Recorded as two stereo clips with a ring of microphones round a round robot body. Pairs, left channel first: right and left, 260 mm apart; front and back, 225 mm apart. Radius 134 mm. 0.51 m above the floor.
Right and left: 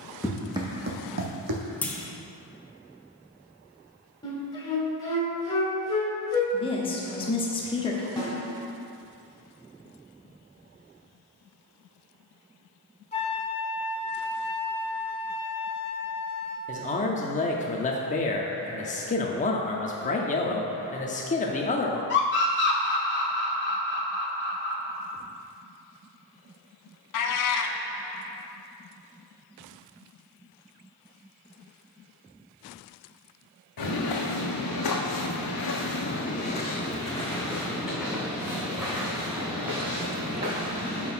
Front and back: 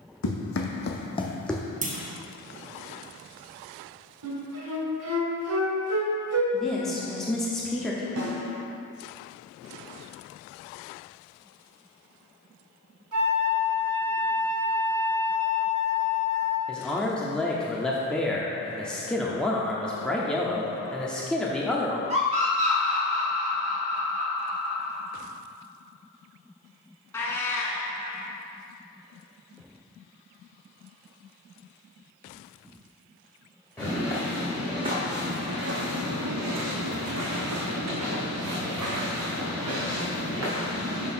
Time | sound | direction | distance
0.2 | running footsteps | straight ahead | 1.5 m
1.8 | a clunk | 170° right | 1.0 m
4.2 | a flute | 165° right | 1.7 m
6.5 | a woman speaking | 85° right | 0.8 m
8.2 | a snare drum | 165° right | 2 m
13.1 | a flute | 160° right | 1.0 m
16.7 | a man speaking | 85° right | 0.7 m
22.1 | a scream | 125° right | 1.2 m
27.1 | a cat meowing | 80° right | 0.6 m
33.8 | footsteps | 85° right | 1.9 m